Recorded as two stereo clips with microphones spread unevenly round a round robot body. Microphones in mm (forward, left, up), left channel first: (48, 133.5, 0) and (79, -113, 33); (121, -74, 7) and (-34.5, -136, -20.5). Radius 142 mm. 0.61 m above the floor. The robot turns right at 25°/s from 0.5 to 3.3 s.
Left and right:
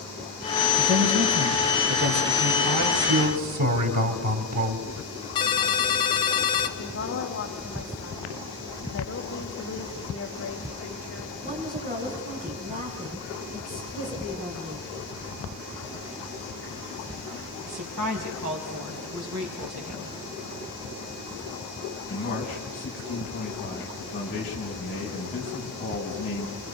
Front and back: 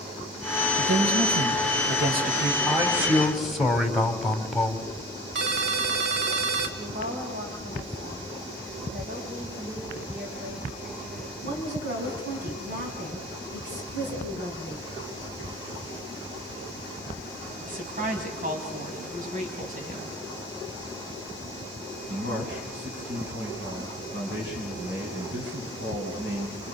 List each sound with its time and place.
0.8 s a man speaking: 170° right, 4 m; by 2.6 s 125° right, 4 m
2.7 s a man speaking: 85° right, 3.5 m; by 4.8 s 70° right, 3.5 m
5.3 s a ringtone: 170° left, 1.5 m
6.8 s a woman speaking: 140° left, 2.5 m
11.4 s a woman speaking: 150° right, 5.5 m
17.6 s a woman speaking: 125° right, 5.5 m
22.1 s a man speaking: 160° left, 5.5 m